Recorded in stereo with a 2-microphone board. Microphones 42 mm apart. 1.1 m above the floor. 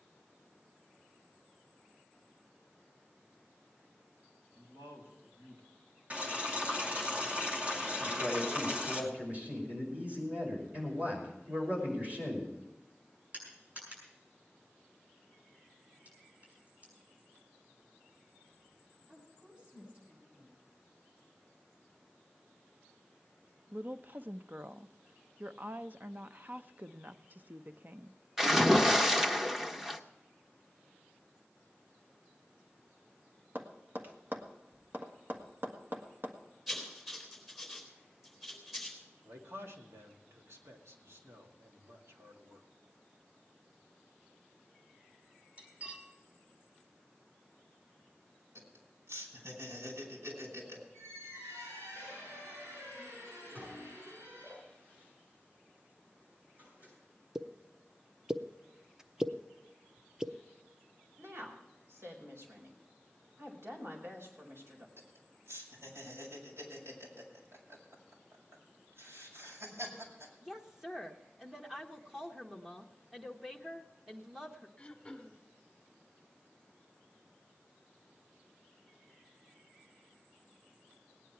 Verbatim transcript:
Try a chance to wash your machine in an easy manner and like you're rubbing your shin. Little peasant girl, your eyes are not half good enough to see the king. I cautioned them to expect some snow and much hard work. Now, said Miss Rennie, I've done my best for Mister Duffy. Yes, sir, and then I will call her, Mamma, and obey her and love her.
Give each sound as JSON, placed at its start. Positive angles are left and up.
{"t": 4.5, "sound": "a man speaking", "side_deg": -75, "distance_m": 5.0}
{"t": 6.1, "sound": "boiling", "side_deg": -35, "distance_m": 2.5}
{"t": 8.0, "sound": "a man speaking", "side_deg": -35, "distance_m": 6.0}
{"t": 13.3, "sound": "crushing", "side_deg": -35, "distance_m": 6.5}
{"t": 19.1, "sound": "a woman speaking", "side_deg": -30, "distance_m": 7.5}
{"t": 23.7, "sound": "a woman speaking", "side_deg": -40, "distance_m": 0.6}
{"t": 28.4, "sound": "a splash", "side_deg": -5, "distance_m": 0.9}
{"t": 33.5, "sound": "tapping", "side_deg": -50, "distance_m": 1.5}
{"t": 36.7, "sound": "writing", "side_deg": -10, "distance_m": 4.0}
{"t": 39.2, "sound": "a man speaking", "side_deg": -80, "distance_m": 2.0}
{"t": 45.6, "sound": "cutlery clinking", "side_deg": -30, "distance_m": 2.5}
{"t": 48.5, "sound": "laughter", "side_deg": -80, "distance_m": 5.5}
{"t": 50.9, "sound": "a squeak", "side_deg": -85, "distance_m": 8.5}
{"t": 53.5, "sound": "dishes clattering", "side_deg": -40, "distance_m": 9.5}
{"t": 57.4, "sound": "a pop", "side_deg": -15, "distance_m": 0.7}
{"t": 61.2, "sound": "a woman speaking", "side_deg": -80, "distance_m": 5.0}
{"t": 65.0, "sound": "laughter", "side_deg": -80, "distance_m": 6.5}
{"t": 70.4, "sound": "a woman speaking", "side_deg": -10, "distance_m": 1.1}
{"t": 74.8, "sound": "throat clearing", "side_deg": 20, "distance_m": 1.5}